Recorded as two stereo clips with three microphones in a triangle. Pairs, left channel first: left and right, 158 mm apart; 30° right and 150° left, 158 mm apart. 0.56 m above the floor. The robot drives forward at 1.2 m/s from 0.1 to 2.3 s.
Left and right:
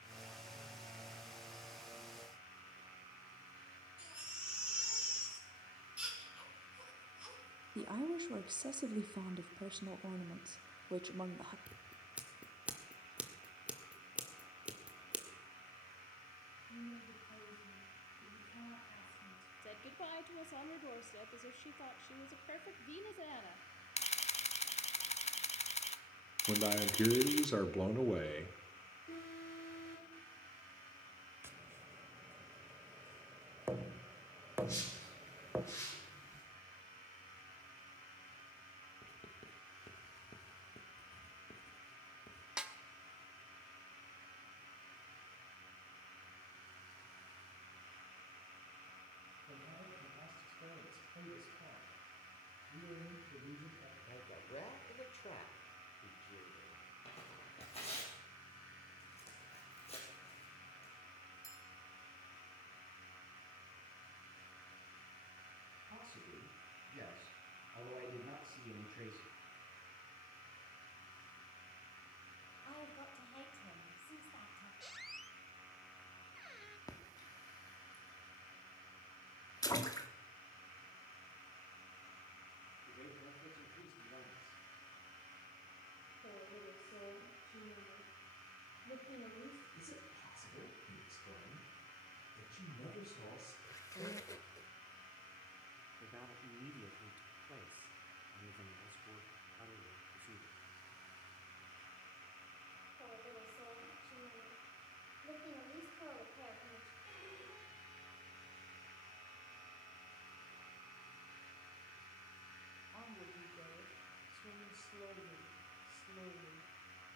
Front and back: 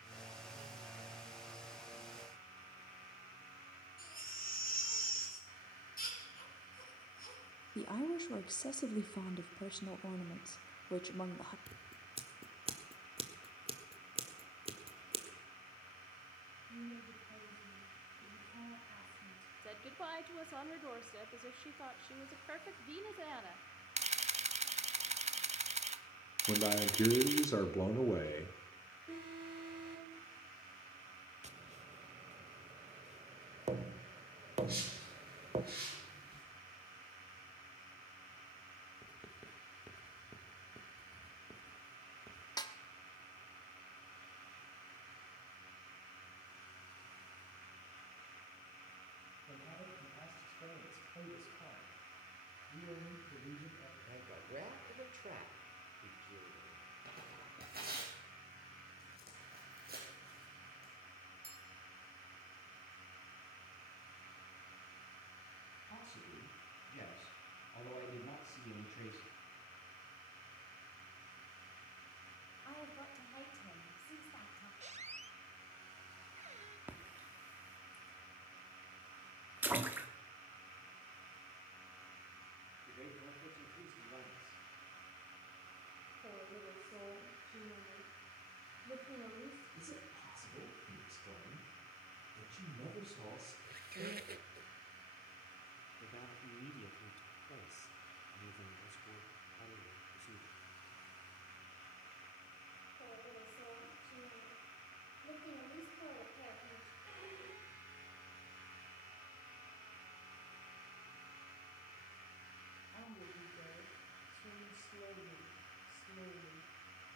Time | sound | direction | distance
4.0 | a baby crying | 10° right | 5 m
7.8 | a woman speaking | 60° right | 0.9 m
11.7 | scissors | 170° right | 1.4 m
16.7 | a woman speaking | 115° left | 4 m
19.6 | a woman speaking | 70° left | 1.1 m
24.0 | a camera shutter | 120° left | 0.6 m
26.5 | a man speaking | 5° left | 1.0 m
29.1 | an alarm | 75° left | 9 m
31.4 | tapping | 165° right | 1.0 m
34.6 | a whoosh | 160° left | 7 m
39.0 | writing | 75° left | 1.3 m
42.6 | a snare drum | 10° right | 1.0 m
49.5 | a man speaking | 105° right | 4 m
54.0 | a man speaking | 130° left | 2.5 m
57.0 | tearing paper | 140° left | 5.5 m
61.4 | a bell | 20° left | 3 m
65.9 | a man speaking | 70° right | 4.5 m
72.7 | a woman speaking | 35° left | 3.5 m
74.8 | a squeak | straight behind | 0.6 m
76.9 | a splash | 90° left | 1.2 m
82.9 | a man speaking | 75° left | 8.5 m
86.2 | a woman speaking | 80° left | 3 m
89.7 | a man speaking | 100° left | 10 m
93.6 | a squeak | 155° left | 0.9 m
96.0 | a man speaking | 15° right | 1.8 m
103.0 | a woman speaking | 10° right | 3.5 m
107.0 | a violin | 135° right | 7.5 m
112.9 | a woman speaking | straight ahead | 2.5 m